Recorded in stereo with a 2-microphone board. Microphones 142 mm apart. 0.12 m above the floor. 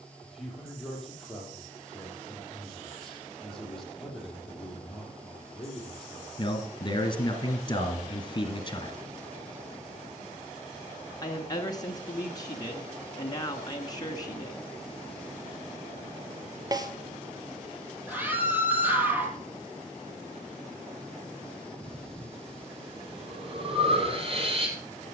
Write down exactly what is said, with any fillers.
A few hundred yards of travel to Los Angeles, as it is evident that we were not operating together. No, there is nothing dumb in feeding a child. I have ever since believed she did, and now I am sure she did.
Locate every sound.
0.2 s a man speaking: centre (ahead or behind), 5 m
6.4 s a man speaking: 35° left (ahead or behind), 2.5 m
11.2 s a woman speaking: 30° left (ahead or behind), 1.4 m
16.7 s a snare drum: 25° right (ahead or behind), 1.5 m
18.1 s a scream: 10° right (ahead or behind), 3 m
21.8 s breathing: 40° right (ahead or behind), 2.5 m